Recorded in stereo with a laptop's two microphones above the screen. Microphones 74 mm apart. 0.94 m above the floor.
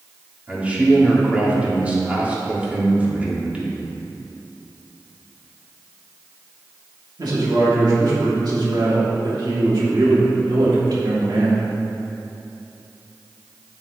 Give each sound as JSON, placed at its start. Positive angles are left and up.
{"t": 0.5, "sound": "a man speaking", "side_deg": -15, "distance_m": 2.5}
{"t": 7.2, "sound": "a man speaking", "side_deg": -65, "distance_m": 3.0}